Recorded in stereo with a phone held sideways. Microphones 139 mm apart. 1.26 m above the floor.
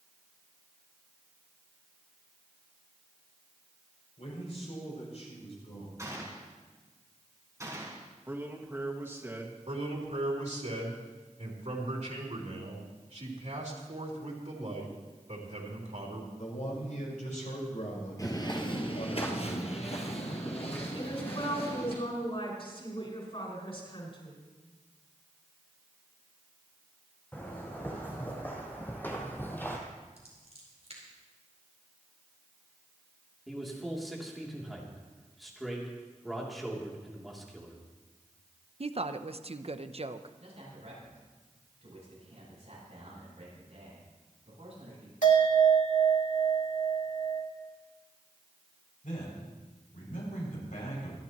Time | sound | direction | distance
4.2 | a man speaking | 55° left (ahead or behind) | 6.5 m
6.0 | a gunshot | 20° right (ahead or behind) | 3.5 m
8.3 | a man speaking | 20° right (ahead or behind) | 1.9 m
9.7 | a man speaking | 65° right (ahead or behind) | 3 m
16.4 | a man speaking | 70° left (ahead or behind) | 4.5 m
18.2 | footsteps | 25° left (ahead or behind) | 1.8 m
20.9 | a woman speaking | 45° left (ahead or behind) | 5.5 m
27.3 | footsteps | 15° left (ahead or behind) | 4 m
30.2 | scissors | 55° right (ahead or behind) | 4 m
33.5 | a man speaking | centre (ahead or behind) | 3 m
38.8 | a woman speaking | 50° right (ahead or behind) | 0.7 m
40.4 | a man speaking | 50° right (ahead or behind) | 8.5 m
45.2 | a bell | 70° left (ahead or behind) | 2.5 m
49.0 | a man speaking | 80° left | 6.5 m